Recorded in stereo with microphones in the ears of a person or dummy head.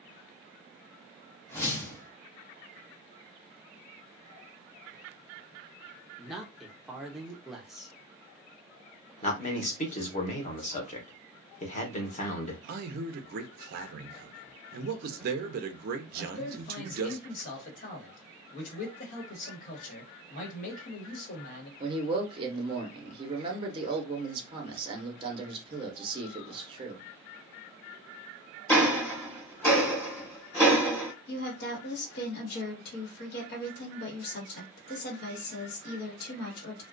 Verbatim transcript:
Not a farthing less. Not many speeches were made on the subject. It had been found. I heard a great clattering coming, and what was there but a great giant and two dozen... in himself a talent, which with the help of some culture might make him a useful man. When he woke in the morning, he remembered the old woman's promise and looked under his pillow to see if it was true. You have doubtless been observed to forget everything but your subject. This advice says either too much or too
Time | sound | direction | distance
1.5 | a whoosh | 15° left (ahead or behind) | 0.6 m
6.2 | a man speaking | centre (ahead or behind) | 0.5 m
9.2 | a man speaking | 35° left (ahead or behind) | 0.8 m
12.7 | a man speaking | 50° right (ahead or behind) | 0.5 m
16.2 | a man speaking | 45° left (ahead or behind) | 1.2 m
21.8 | a man speaking | 25° right (ahead or behind) | 0.8 m
28.7 | ticking | 10° left (ahead or behind) | 0.9 m
31.3 | a woman speaking | 55° left (ahead or behind) | 1.1 m